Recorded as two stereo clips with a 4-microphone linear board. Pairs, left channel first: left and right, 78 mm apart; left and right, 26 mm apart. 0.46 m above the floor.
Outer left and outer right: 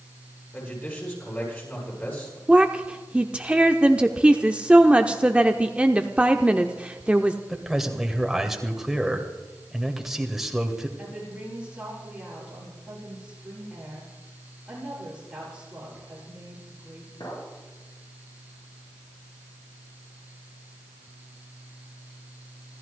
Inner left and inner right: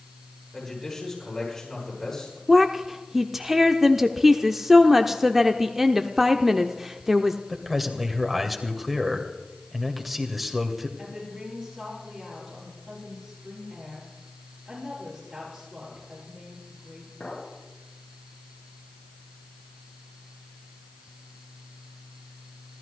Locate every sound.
0.5 s a man speaking: 25° left (ahead or behind), 9.5 m
2.5 s a woman speaking: 15° right (ahead or behind), 0.7 m
7.5 s a man speaking: 5° right (ahead or behind), 1.9 m
11.0 s a woman speaking: 15° right (ahead or behind), 10 m
17.2 s a clink: 70° left (ahead or behind), 6 m